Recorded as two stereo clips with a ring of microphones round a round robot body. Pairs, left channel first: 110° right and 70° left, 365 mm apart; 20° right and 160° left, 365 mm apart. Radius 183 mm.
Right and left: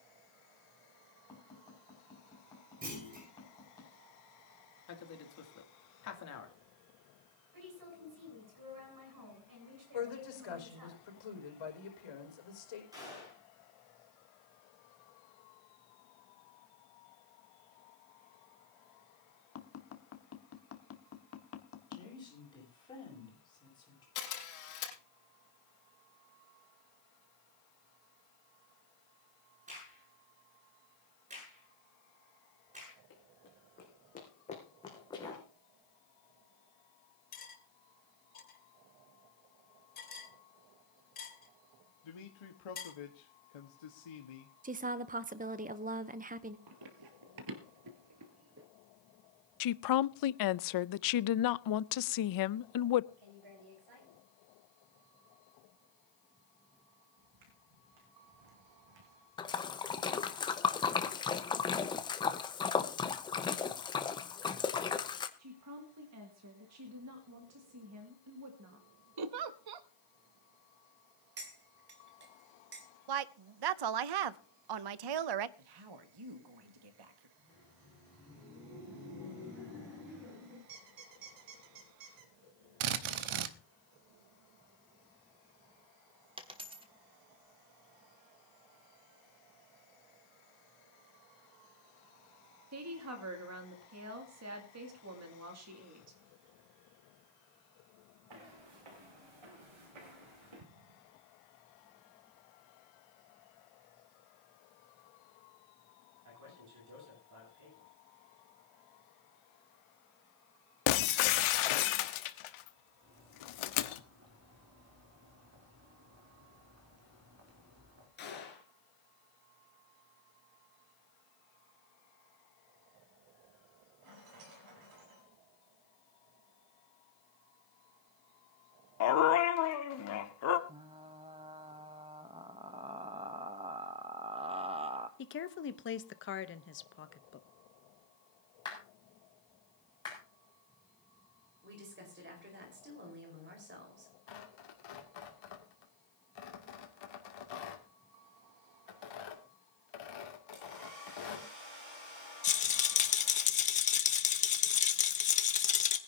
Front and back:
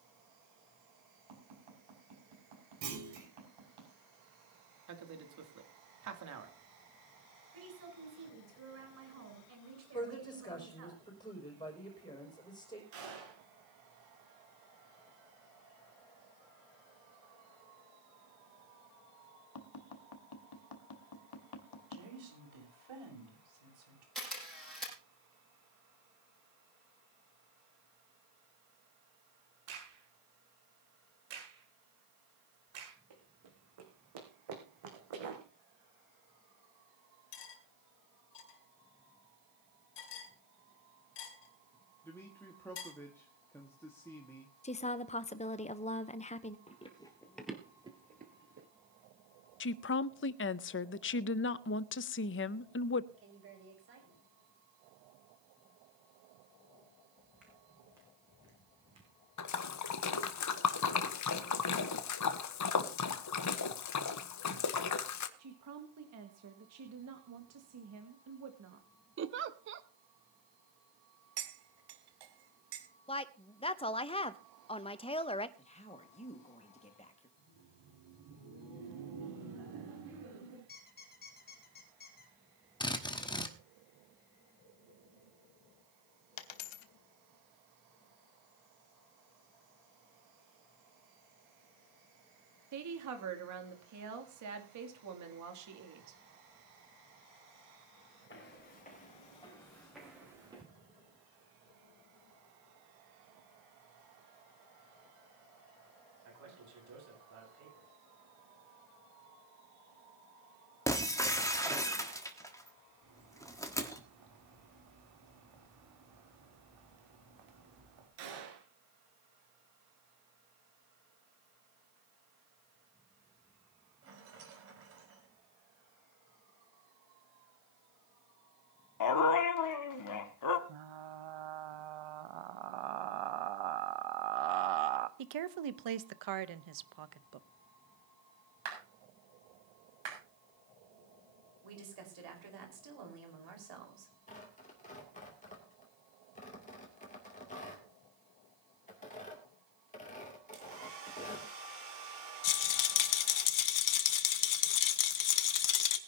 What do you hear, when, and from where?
1.3 s tapping: 165° left, 6 m
2.8 s a clunk: 135° left, 6.5 m
4.9 s a man speaking: 160° right, 2.5 m
7.5 s a woman speaking: 105° left, 9 m
9.9 s a woman speaking: 100° right, 5.5 m
12.9 s a gunshot: 150° left, 8 m
19.6 s tapping: 55° right, 1.2 m
21.9 s a woman speaking: 170° left, 8.5 m
24.1 s a camera shutter: 110° right, 5 m
29.7 s a crack: 140° left, 7.5 m
33.1 s running footsteps: 170° right, 3.5 m; by 35.4 s 165° left, 4 m
37.3 s cutlery clinking: 45° right, 2.5 m
42.0 s a man speaking: 105° right, 1.5 m
44.6 s a woman speaking: 30° left, 0.6 m
46.7 s running footsteps: 50° left, 1.8 m; by 48.7 s 115° left, 1.3 m
49.6 s a woman speaking: 80° right, 0.5 m
53.2 s a woman speaking: 100° left, 6.5 m
57.2 s footsteps: 70° left, 5 m; by 60.4 s 100° left, 3.5 m
59.4 s a splash: 40° right, 0.9 m
65.4 s a woman speaking: 110° left, 1.6 m
69.2 s a giggle: 100° left, 0.7 m
71.4 s cutlery clinking: 130° left, 1.8 m
73.1 s a woman speaking: 50° left, 0.6 m
75.6 s a woman speaking: 50° left, 1.6 m
77.4 s laughter: 150° left, 6.5 m
80.7 s a squeak: 40° left, 1.9 m
82.8 s a drill: 55° left, 0.9 m
86.4 s a dropped coin: 10° right, 1.2 m
92.7 s a woman speaking: 115° left, 2.5 m
98.3 s footsteps: 40° left, 4.5 m; by 100.6 s 80° left, 4 m
100.6 s an explosion: 75° left, 0.8 m
106.2 s a man speaking: 110° left, 9.5 m
110.9 s breaking glass: 105° right, 1.3 m
113.0 s a bird: 120° left, 3 m
118.2 s a gunshot: 175° right, 3.5 m
124.0 s a rattle: 100° left, 5 m
129.0 s a dog barking: 65° right, 1.0 m
130.7 s frying: 140° left, 0.8 m
135.2 s a woman speaking: 170° right, 0.8 m
138.7 s a clap: 170° left, 7 m
141.6 s a woman speaking: 130° left, 4.5 m
144.3 s tearing paper: 95° right, 2.5 m
150.5 s a hair dryer: 110° left, 9.5 m
152.4 s a rattle: 45° right, 1.0 m